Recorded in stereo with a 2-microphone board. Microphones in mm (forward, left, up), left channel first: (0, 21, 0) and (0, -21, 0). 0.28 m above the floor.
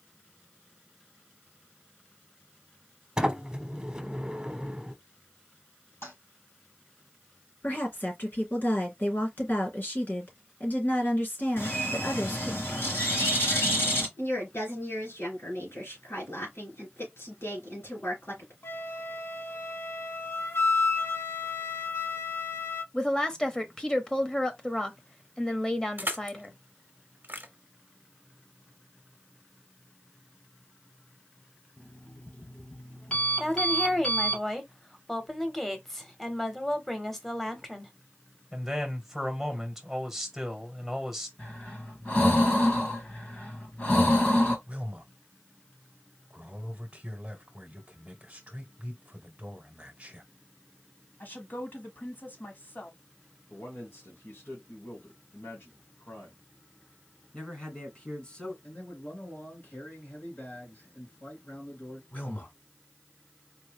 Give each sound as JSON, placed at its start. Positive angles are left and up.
{"t": 3.2, "sound": "a sliding door", "side_deg": -15, "distance_m": 0.7}
{"t": 6.0, "sound": "a toilet flushing", "side_deg": 80, "distance_m": 3.5}
{"t": 7.6, "sound": "a woman speaking", "side_deg": 50, "distance_m": 3.0}
{"t": 11.6, "sound": "a bird", "side_deg": 60, "distance_m": 3.0}
{"t": 14.2, "sound": "a woman speaking", "side_deg": 70, "distance_m": 3.5}
{"t": 18.6, "sound": "a flute", "side_deg": 70, "distance_m": 0.7}
{"t": 22.9, "sound": "a woman speaking", "side_deg": 15, "distance_m": 0.9}
{"t": 26.0, "sound": "crushing", "side_deg": -50, "distance_m": 1.2}
{"t": 31.8, "sound": "an alarm clock", "side_deg": 25, "distance_m": 2.5}
{"t": 33.4, "sound": "a woman speaking", "side_deg": 5, "distance_m": 1.2}
{"t": 38.5, "sound": "a man speaking", "side_deg": -5, "distance_m": 1.6}
{"t": 41.4, "sound": "breathing", "side_deg": 40, "distance_m": 2.0}
{"t": 44.7, "sound": "a man speaking", "side_deg": -25, "distance_m": 1.1}
{"t": 51.2, "sound": "a woman speaking", "side_deg": 50, "distance_m": 1.6}
{"t": 53.5, "sound": "a man speaking", "side_deg": 55, "distance_m": 2.5}
{"t": 57.3, "sound": "a man speaking", "side_deg": 25, "distance_m": 2.5}
{"t": 58.6, "sound": "a man speaking", "side_deg": 55, "distance_m": 3.5}
{"t": 62.1, "sound": "a man speaking", "side_deg": 45, "distance_m": 1.9}